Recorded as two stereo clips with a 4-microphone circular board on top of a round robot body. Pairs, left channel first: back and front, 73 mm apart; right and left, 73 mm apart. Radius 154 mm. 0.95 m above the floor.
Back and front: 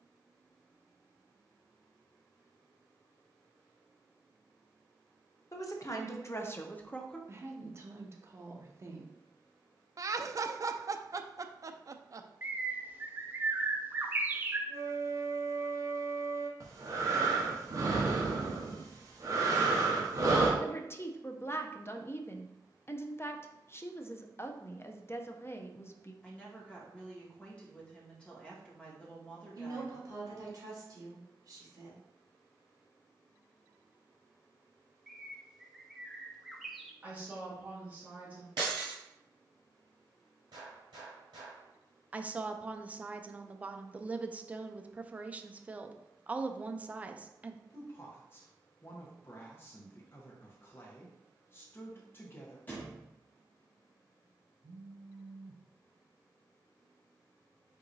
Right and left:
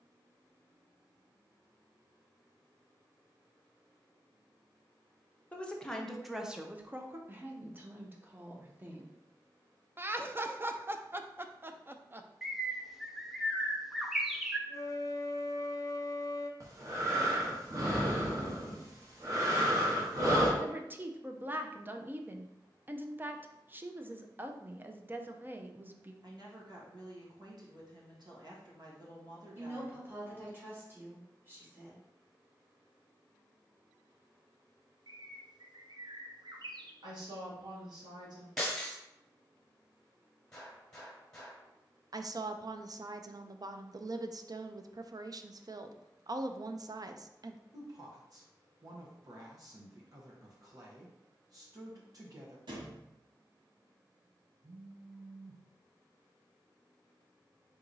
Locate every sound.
5.5 s a woman speaking: 155° right, 1.1 m; by 7.2 s 105° left, 0.8 m
7.3 s a woman speaking: 40° left, 1.1 m
10.0 s laughter: 35° left, 0.5 m
12.4 s a bird: 5° left, 0.8 m
14.7 s a flute: 45° right, 0.5 m
16.6 s breathing: 45° left, 1.1 m
20.6 s a woman speaking: 140° left, 0.7 m
26.2 s a woman speaking: 105° left, 1.5 m
29.6 s a woman speaking: 30° left, 2 m
35.1 s a bird: 90° left, 0.7 m
37.0 s a woman speaking: 70° left, 1.7 m
38.6 s breaking glass: straight ahead, 1.3 m
40.5 s a gunshot: 5° right, 1.0 m
42.1 s a woman speaking: 70° left, 0.5 m
47.7 s a woman speaking: 125° left, 1.0 m
52.7 s a thud: 110° left, 0.9 m
54.6 s a phone buzzing: 45° left, 0.6 m